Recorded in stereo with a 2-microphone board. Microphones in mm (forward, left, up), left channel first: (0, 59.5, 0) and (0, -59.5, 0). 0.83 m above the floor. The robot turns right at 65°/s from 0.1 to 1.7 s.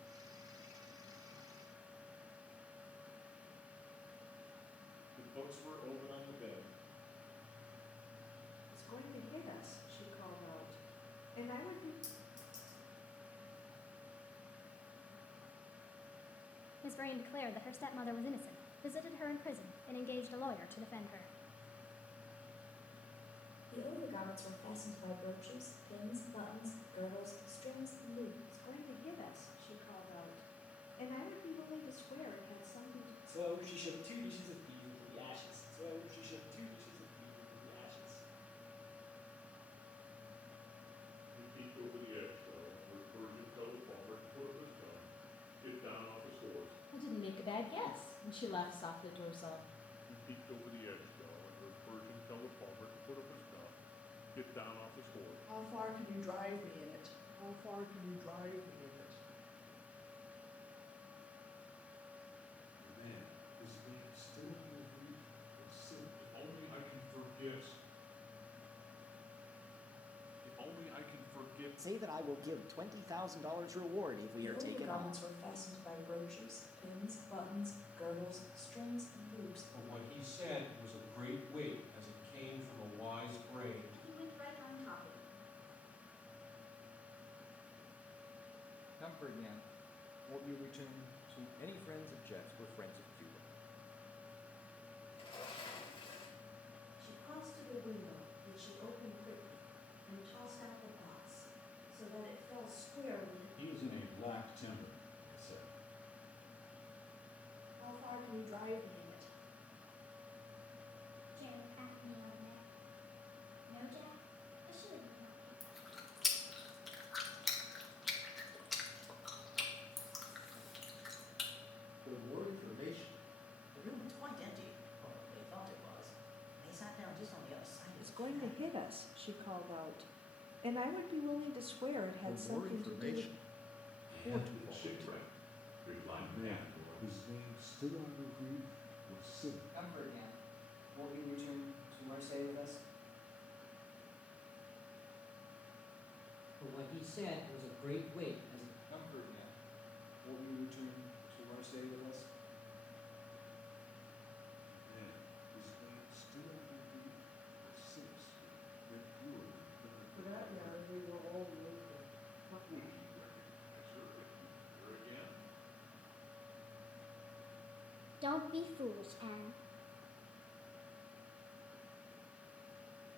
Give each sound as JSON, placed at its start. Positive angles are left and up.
{"t": 5.1, "sound": "a man speaking", "side_deg": -10, "distance_m": 1.8}
{"t": 8.7, "sound": "a woman speaking", "side_deg": 50, "distance_m": 1.9}
{"t": 12.0, "sound": "a clink", "side_deg": -80, "distance_m": 2.5}
{"t": 16.8, "sound": "a woman speaking", "side_deg": 15, "distance_m": 0.5}
{"t": 23.7, "sound": "a woman speaking", "side_deg": 60, "distance_m": 2.5}
{"t": 28.5, "sound": "a woman speaking", "side_deg": 70, "distance_m": 1.6}
{"t": 33.3, "sound": "a man speaking", "side_deg": -60, "distance_m": 4.0}
{"t": 35.7, "sound": "a man speaking", "side_deg": 15, "distance_m": 2.5}
{"t": 41.3, "sound": "a man speaking", "side_deg": -30, "distance_m": 2.5}
{"t": 46.9, "sound": "a woman speaking", "side_deg": 40, "distance_m": 0.9}
{"t": 50.1, "sound": "a man speaking", "side_deg": 20, "distance_m": 0.9}
{"t": 55.5, "sound": "a woman speaking", "side_deg": -5, "distance_m": 1.5}
{"t": 57.4, "sound": "a woman speaking", "side_deg": -15, "distance_m": 0.9}
{"t": 62.8, "sound": "a man speaking", "side_deg": 60, "distance_m": 2.5}
{"t": 66.2, "sound": "a man speaking", "side_deg": -60, "distance_m": 3.0}
{"t": 70.4, "sound": "a man speaking", "side_deg": -15, "distance_m": 1.0}
{"t": 71.8, "sound": "a man speaking", "side_deg": -25, "distance_m": 0.5}
{"t": 74.4, "sound": "a woman speaking", "side_deg": 5, "distance_m": 3.0}
{"t": 79.7, "sound": "a man speaking", "side_deg": -15, "distance_m": 4.0}
{"t": 83.9, "sound": "a woman speaking", "side_deg": -15, "distance_m": 3.0}
{"t": 89.0, "sound": "a man speaking", "side_deg": 5, "distance_m": 0.7}
{"t": 91.6, "sound": "a man speaking", "side_deg": 15, "distance_m": 0.7}
{"t": 95.1, "sound": "a sliding door", "side_deg": 45, "distance_m": 1.1}
{"t": 97.0, "sound": "a woman speaking", "side_deg": -5, "distance_m": 3.5}
{"t": 103.6, "sound": "a man speaking", "side_deg": 60, "distance_m": 1.5}
{"t": 107.8, "sound": "a woman speaking", "side_deg": -50, "distance_m": 2.0}
{"t": 111.4, "sound": "a woman speaking", "side_deg": -80, "distance_m": 3.5}
{"t": 115.6, "sound": "chewing", "side_deg": 0, "distance_m": 1.1}
{"t": 122.0, "sound": "a man speaking", "side_deg": -65, "distance_m": 1.6}
{"t": 123.7, "sound": "a man speaking", "side_deg": -5, "distance_m": 2.5}
{"t": 128.0, "sound": "a woman speaking", "side_deg": -45, "distance_m": 0.8}
{"t": 132.2, "sound": "a man speaking", "side_deg": 5, "distance_m": 0.7}
{"t": 134.1, "sound": "a man speaking", "side_deg": -40, "distance_m": 2.0}
{"t": 136.2, "sound": "a man speaking", "side_deg": -20, "distance_m": 0.7}
{"t": 139.7, "sound": "a man speaking", "side_deg": -85, "distance_m": 4.0}
{"t": 146.6, "sound": "a man speaking", "side_deg": 15, "distance_m": 1.5}
{"t": 148.9, "sound": "a man speaking", "side_deg": 65, "distance_m": 1.9}
{"t": 154.7, "sound": "a man speaking", "side_deg": 70, "distance_m": 1.2}
{"t": 160.2, "sound": "a woman speaking", "side_deg": -55, "distance_m": 3.0}
{"t": 162.7, "sound": "a man speaking", "side_deg": -45, "distance_m": 1.8}
{"t": 168.2, "sound": "a woman speaking", "side_deg": -45, "distance_m": 0.7}